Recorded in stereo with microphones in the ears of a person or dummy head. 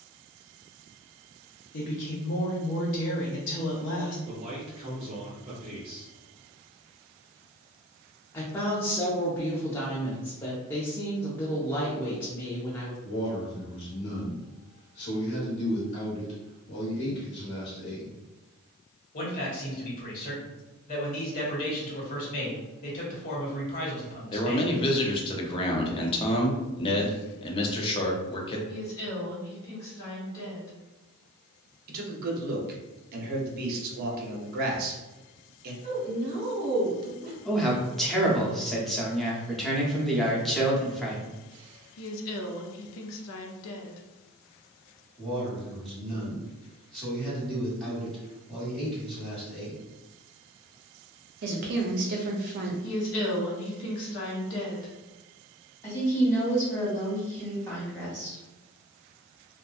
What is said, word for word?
They became more and more daring until at last The light comes on apace. I found several beautiful diamonds, but they seemed a little lightweight to me when I was Water there was none, so he had to do without it while he ate his last egg. One fact seems to be pretty certain that when these depredations were first made, they took the form of reprisals upon the There were many Spaniards. visitors to the ground, and Tom, Ned, and Mister Sharp were kept. He is ill. He thinks that I am dead. He took a good look and heard the beasts walking on the grass. In Oh no! "Oh, how terrible," said Sonia, returning from the yard chilled and frightened. He is ill. He thinks that I am dead. Water there was none, so he had to do without it while he ate his last egg. His appearance differed from He is ill. He thinks that I am dead. I think he knows where alone he can find rest.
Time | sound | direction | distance
1.7 | a woman speaking | 60° left (ahead or behind) | 0.7 m
4.2 | a man speaking | 40° right (ahead or behind) | 0.7 m
8.3 | a woman speaking | 15° left (ahead or behind) | 0.5 m
13.0 | a man speaking | 70° left (ahead or behind) | 1.0 m
19.1 | a man speaking | 45° left (ahead or behind) | 1.2 m
24.3 | a man speaking | 25° left (ahead or behind) | 0.6 m
28.7 | a woman speaking | 20° left (ahead or behind) | 1.4 m
31.9 | a man speaking | 50° right (ahead or behind) | 0.8 m
35.8 | a woman speaking | 55° right (ahead or behind) | 1.2 m
37.5 | a man speaking | 5° left (ahead or behind) | 0.6 m
42.0 | a woman speaking | 70° left (ahead or behind) | 0.6 m
45.2 | a man speaking | centre (ahead or behind) | 1.6 m
51.4 | a woman speaking | 45° right (ahead or behind) | 0.5 m
52.8 | a woman speaking | 70° left (ahead or behind) | 0.8 m
55.8 | a woman speaking | 15° left (ahead or behind) | 1.7 m